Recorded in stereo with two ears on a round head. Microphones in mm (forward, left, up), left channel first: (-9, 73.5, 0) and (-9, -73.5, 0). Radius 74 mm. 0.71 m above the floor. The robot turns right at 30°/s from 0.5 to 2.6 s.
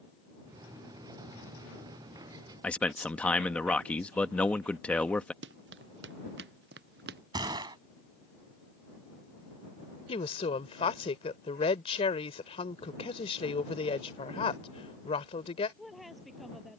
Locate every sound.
2.6 s a man speaking: 5° left (ahead or behind)
5.4 s running footsteps: 80° right; by 7.2 s 70° right (ahead or behind)
7.3 s a gunshot: 25° right (ahead or behind)
10.1 s a woman speaking: 35° left (ahead or behind)
15.8 s a woman speaking: centre (ahead or behind)